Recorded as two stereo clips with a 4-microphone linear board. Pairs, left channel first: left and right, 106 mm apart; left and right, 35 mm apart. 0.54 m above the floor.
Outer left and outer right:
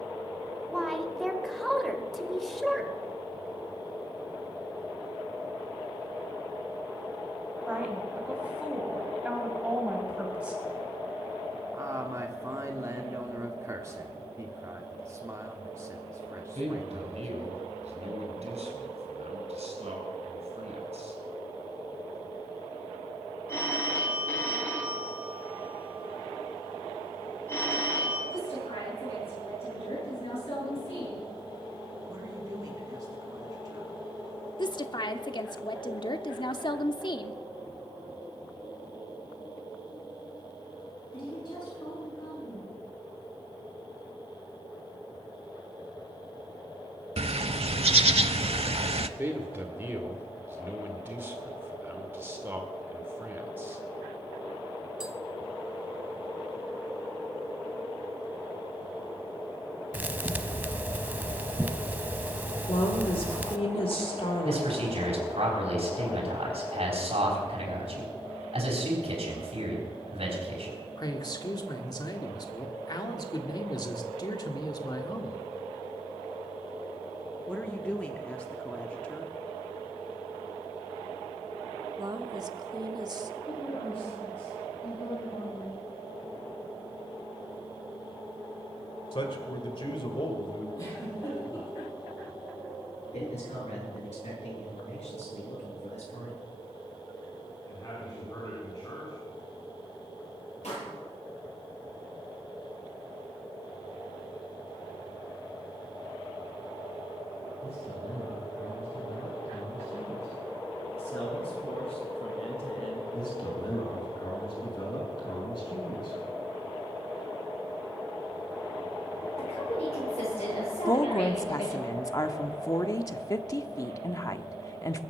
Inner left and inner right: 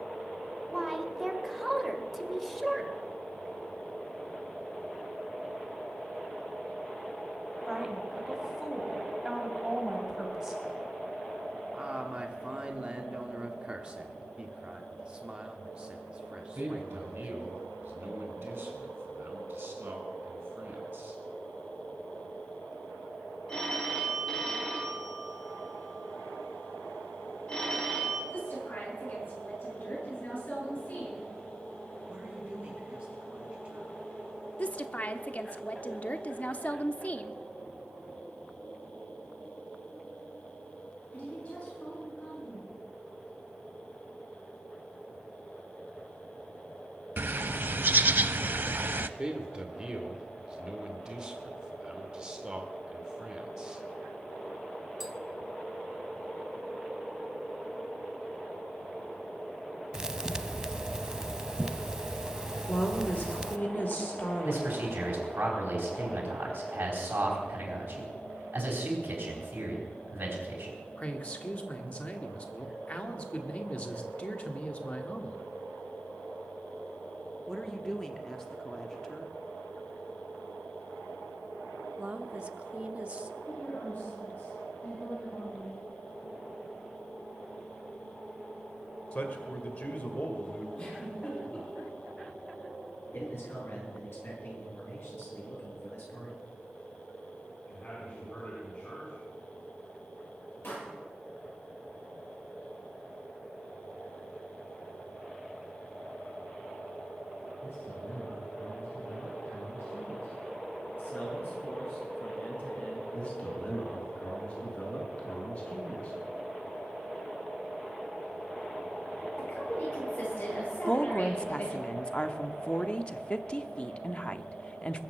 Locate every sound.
0.7 s a woman speaking: centre (ahead or behind), 1.6 m
7.7 s a woman speaking: 15° right (ahead or behind), 3.5 m
11.7 s a man speaking: 30° right (ahead or behind), 1.4 m
16.6 s a man speaking: 80° right, 4 m
23.5 s a phone ringing: 20° left (ahead or behind), 3 m
28.3 s a woman speaking: 70° left (ahead or behind), 10 m
32.1 s a woman speaking: 35° right (ahead or behind), 6 m
34.6 s a woman speaking: 45° left (ahead or behind), 0.8 m
41.1 s a woman speaking: 50° left (ahead or behind), 7.5 m
47.2 s a bird: 65° right (ahead or behind), 0.6 m
49.2 s a man speaking: 20° right (ahead or behind), 1.6 m
55.0 s tapping: 5° right (ahead or behind), 1.4 m
59.9 s a thud: 15° right (ahead or behind), 0.7 m
62.7 s a woman speaking: 55° left (ahead or behind), 2 m
64.4 s a man speaking: 70° right (ahead or behind), 4 m
71.0 s a man speaking: 35° left (ahead or behind), 1.5 m
77.5 s a woman speaking: 10° left (ahead or behind), 0.9 m
82.0 s a woman speaking: 40° right (ahead or behind), 0.8 m
83.5 s a woman speaking: 60° left (ahead or behind), 4 m
89.1 s a man speaking: 45° left (ahead or behind), 1.8 m
90.8 s a giggle: 35° left (ahead or behind), 5.5 m
93.1 s a man speaking: 80° left, 8.5 m
97.7 s a man speaking: 35° left (ahead or behind), 6 m
100.6 s a pop: 75° left (ahead or behind), 10 m
107.6 s a man speaking: 75° left (ahead or behind), 4.5 m
111.0 s a man speaking: 60° left (ahead or behind), 5.5 m
113.1 s a man speaking: 45° left (ahead or behind), 5.5 m
119.4 s a woman speaking: 65° left (ahead or behind), 9.5 m
120.9 s a woman speaking: 30° left (ahead or behind), 0.7 m